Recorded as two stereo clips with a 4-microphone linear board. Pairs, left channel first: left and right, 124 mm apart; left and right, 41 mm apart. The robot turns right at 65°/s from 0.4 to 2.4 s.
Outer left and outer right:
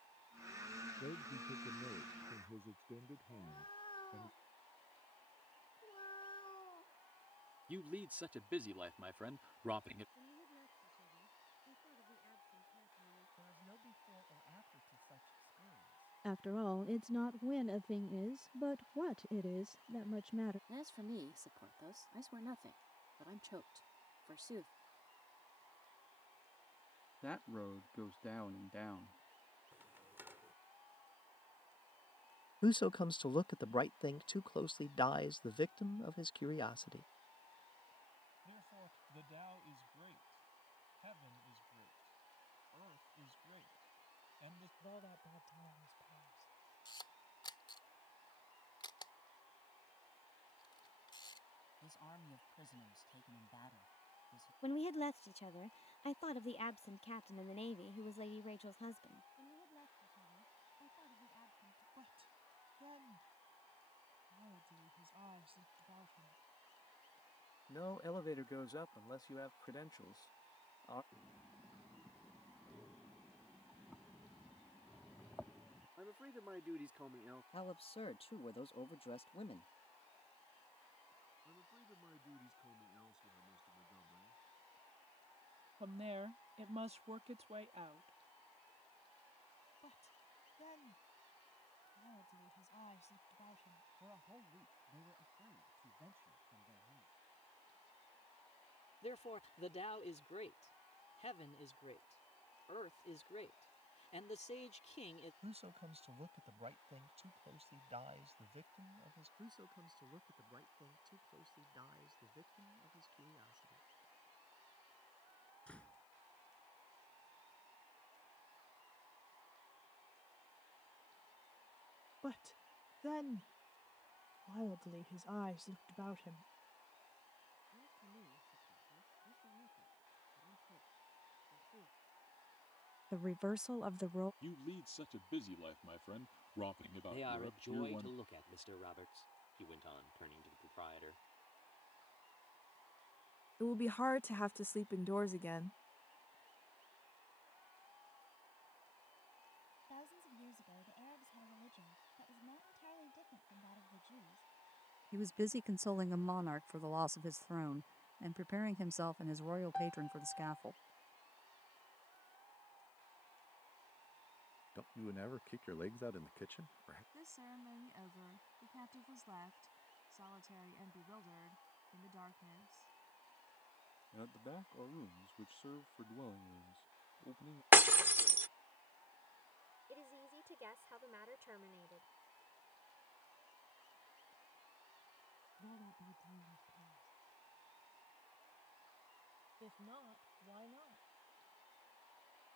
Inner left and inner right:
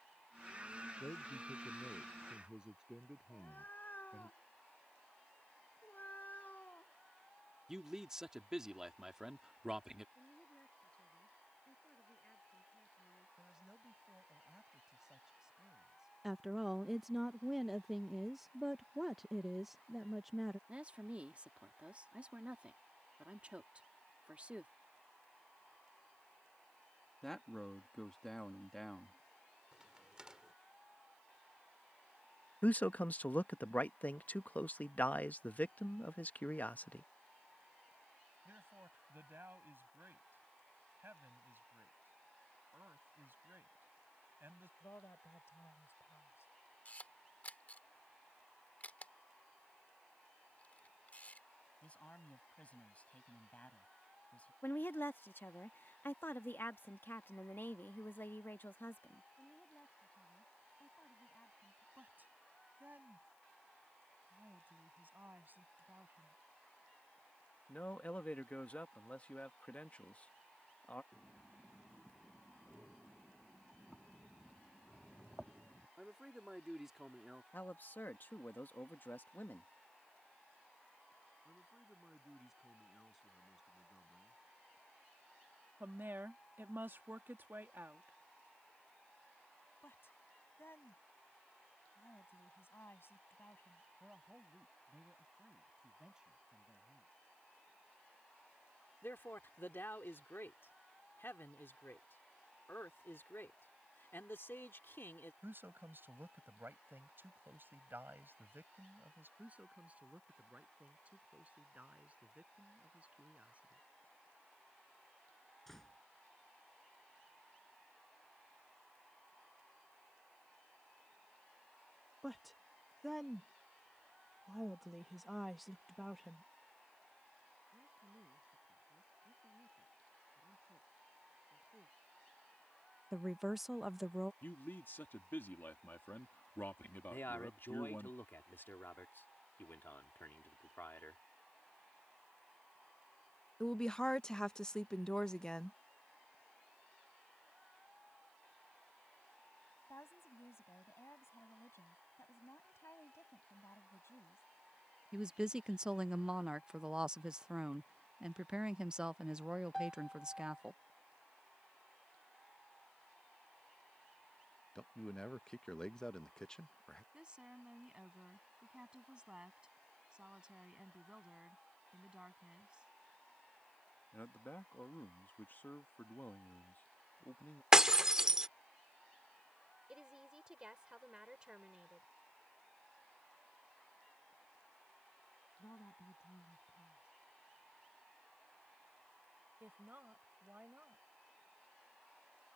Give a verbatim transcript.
Bugsy took a note in his extended hand and... You lead such a busy life, my friend, romping it. When we had left the city, I thought of the absent personage. There is no before or after to such experience. After all, it's not when a thing is, but what it is that much matters. As for me, said Porthos, I swear nothing, but I'm choked, forsooth. That road goes down and down. Whoso comes to look at the bright thing too closely dies the victim of his curiosity. Henceforth the Tao is great, heaven is great, earth is great, and with all that bad time is past. This army of prisoners taken in battle. This... When we had left each other, I thought of the absent captain in the Navy who was Lady Rachel's husband. When we had left each other, I thought of the absent... But then, hurriedly his eyes looked about him. No elevator goes up unless you have credentials. Uh... I'm afraid that my duties call me elf. How absurd, too, were those overdressed women. I'm afraid that my duties call me elsewhere, Mister Montgomery. From there, it must work its way out. But then, hurriedly his eyes looked about him. For a whole week, they were afraid to venture from their home. Therefore, the Tao is great, heaven is great, earth is great, and the sage king is... Whoso comes to look at the bright thing too closely dies the victim of his... Whoso comes to look at the bright thing too closely dies the victim of his curiosity. But then, wildly his eyes looked about him. As for me, I saw nothing, but I'm choked, forsooth. The reversal of the role. You lead such a busy life, my friend, romping about. They are a joy to look at, Mister Roberts, he went on, turning to the proprietor. It will be hard to have to sleep indoors again. Thousands of years ago, the Arabs had a religion that was not entirely different from that of the Jews. He was busy consoling a monarch for the loss of his throne, and preparing himself and his royal patron for the scaffold. Don't you ever kick your legs out in the kitchen? Right? This ceremony over, the captive was left, solitary and bewildered, in the darkness. And at the back are rooms which serve for dwelling rooms, opening... It is easy to guess how the matter terminated. All that bad time is past. If not, why not?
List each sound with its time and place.
1.0 s a man speaking: 105° left; by 4.3 s 165° right
3.3 s a cat meowing: 45° left (ahead or behind)
7.7 s a man speaking: 10° right (ahead or behind)
10.2 s a woman speaking: 30° left (ahead or behind)
13.4 s a man speaking: 15° right (ahead or behind)
16.2 s a woman speaking: 5° right (ahead or behind)
20.7 s a woman speaking: 30° right (ahead or behind)
27.2 s a man speaking: 10° left (ahead or behind)
29.7 s a crack: 15° right (ahead or behind)
32.6 s a man speaking: 40° left (ahead or behind)
38.5 s a man speaking: 55° right (ahead or behind)
44.8 s a woman speaking: 75° left (ahead or behind)
46.9 s a camera shutter: 40° left (ahead or behind)
51.8 s a man speaking: 35° left (ahead or behind)
54.6 s a woman speaking: 55° left (ahead or behind)
59.4 s a woman speaking: 30° left (ahead or behind)
62.0 s a woman speaking: 50° right (ahead or behind)
67.7 s a man speaking: 30° left (ahead or behind)
71.1 s breathing: 5° left (ahead or behind)
76.0 s a man speaking: 10° right (ahead or behind)
77.5 s a man speaking: 50° left (ahead or behind)
81.5 s a man speaking: 5° right (ahead or behind)
85.8 s a woman speaking: 60° right (ahead or behind)
89.8 s a woman speaking: 65° left (ahead or behind)
94.0 s a man speaking: 20° right (ahead or behind)
99.0 s a man speaking: 60° left (ahead or behind)
105.4 s a man speaking: 60° right (ahead or behind)
109.4 s a man speaking: 35° right (ahead or behind)
115.7 s a door slam: 10° left (ahead or behind)
122.2 s a woman speaking: 5° right (ahead or behind)
127.7 s a woman speaking: 30° right (ahead or behind)
133.1 s a woman speaking: 5° right (ahead or behind)
134.4 s a man speaking: 50° left (ahead or behind)
137.1 s a man speaking: 55° left (ahead or behind)
143.6 s a woman speaking: 15° left (ahead or behind)
149.9 s a woman speaking: 80° left
155.1 s a woman speaking: 20° right (ahead or behind)
159.7 s a piano: 10° left (ahead or behind)
164.8 s a man speaking: 15° left (ahead or behind)
167.1 s a woman speaking: 25° right (ahead or behind)
174.1 s a man speaking: 50° left (ahead or behind)
177.7 s breaking glass: 15° right (ahead or behind)
179.9 s a woman speaking: 20° right (ahead or behind)
185.6 s a woman speaking: 85° left
189.6 s a woman speaking: 50° right (ahead or behind)